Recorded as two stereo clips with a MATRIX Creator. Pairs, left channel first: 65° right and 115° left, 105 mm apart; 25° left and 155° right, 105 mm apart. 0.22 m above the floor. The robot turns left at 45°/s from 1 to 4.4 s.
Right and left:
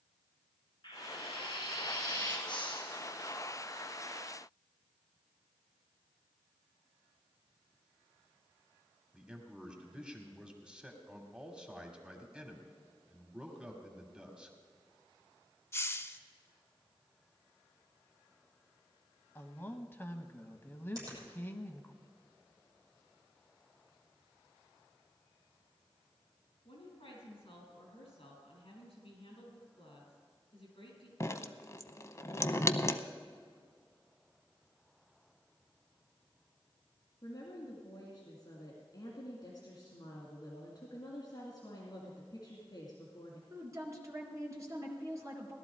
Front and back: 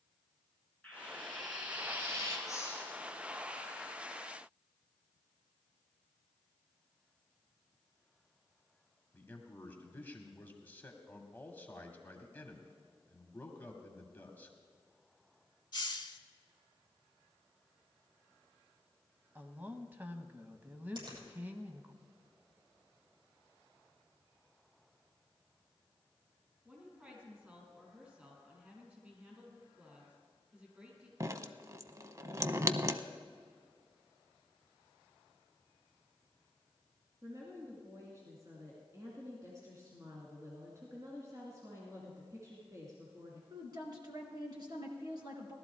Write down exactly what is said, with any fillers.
The emperor's division was beset on all sides by the enemy and broke up in the dusk. A long time ago, there lived a king and queen. One who prides himself or herself on having to be handled with gloves has a great deal. Remembering the boyishness of it, Anthony Dexter smiled a little and took another satisfying look at the pictured face before him. Dumped directly into stomach feels like a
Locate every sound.
0.8 s frying: 50° right, 3 m; by 2.4 s 110° right, 3 m
2.5 s a hiss: 35° right, 3 m; by 3.0 s 55° right, 3 m
9.1 s a man speaking: 50° left, 1.6 m
15.7 s a hiss: 10° right, 0.7 m
19.4 s a woman speaking: 110° right, 1.0 m
20.9 s a finger snap: 165° left, 6.5 m
26.6 s a woman speaking: 85° right, 5.5 m
31.2 s dripping: 115° right, 0.6 m
37.2 s a woman speaking: 105° right, 2.5 m
43.5 s a woman speaking: 165° left, 3.5 m